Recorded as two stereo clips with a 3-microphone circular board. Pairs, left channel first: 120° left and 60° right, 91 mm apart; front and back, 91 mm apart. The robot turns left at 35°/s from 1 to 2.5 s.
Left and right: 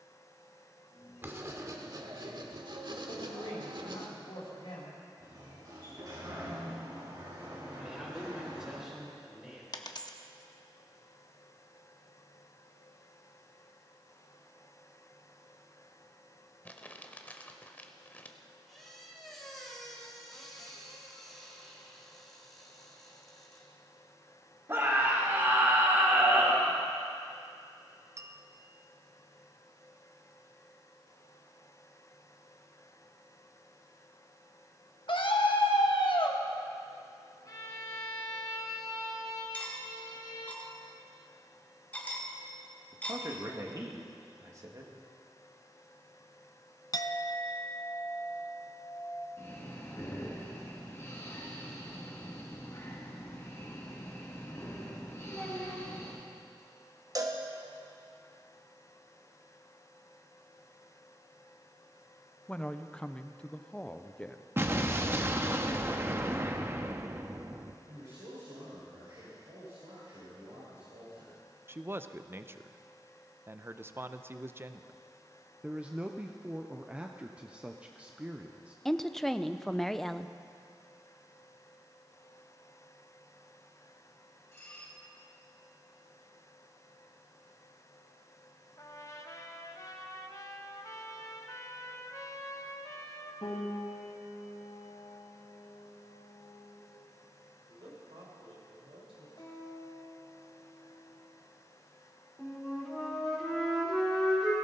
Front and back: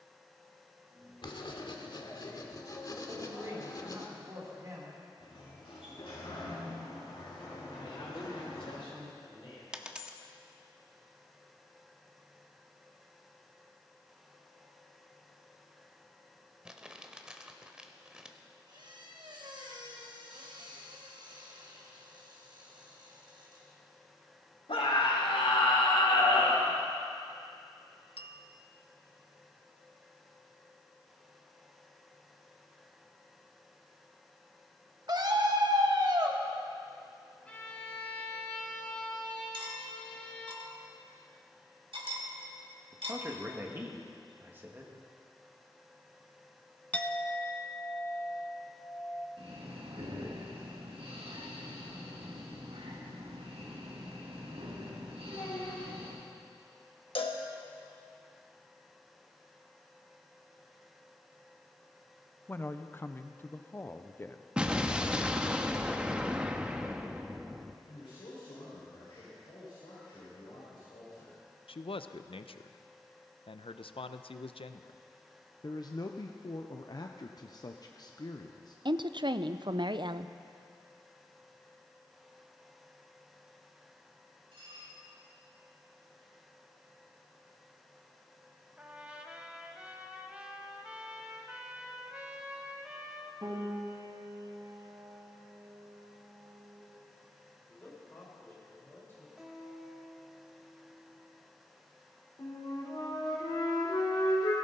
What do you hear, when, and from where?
1.2 s writing: 5° left, 1.4 m; by 4.1 s 40° right, 1.4 m
3.1 s a woman speaking: 130° left, 3.5 m
5.2 s a sliding door: 15° right, 7 m
7.8 s a man speaking: 25° left, 5 m
9.7 s a dropped coin: 105° left, 0.9 m
16.6 s crumpling: 125° left, 1.0 m
18.7 s a squeak: 155° right, 3 m
24.7 s a scream: 5° left, 3.5 m
28.2 s a bell: 5° right, 0.7 m
35.1 s a scream: 140° left, 1.7 m
37.5 s a violin: 75° left, 2.5 m
39.5 s cutlery clinking: 165° right, 1.7 m
42.9 s a man speaking: 115° right, 1.9 m
46.9 s a clink: 75° left, 0.8 m
49.4 s breathing: straight behind, 1.9 m
55.2 s a child speaking: 15° left, 5 m
57.1 s a cowbell: 10° right, 1.2 m
62.5 s a man speaking: 50° left, 0.6 m
64.6 s an explosion: 105° right, 0.7 m
67.8 s a man speaking: 30° right, 5.5 m
71.7 s a man speaking: 5° left, 0.6 m
75.6 s a man speaking: 15° left, 0.6 m
78.8 s a woman speaking: 155° right, 0.5 m
84.5 s dishes clattering: 175° right, 6.5 m
88.8 s a trumpet: 115° left, 1.3 m
93.4 s a piano: 135° left, 3.5 m
97.7 s a man speaking: 65° right, 5 m
99.4 s a guitar: 95° left, 3 m
102.4 s a flute: 35° left, 4 m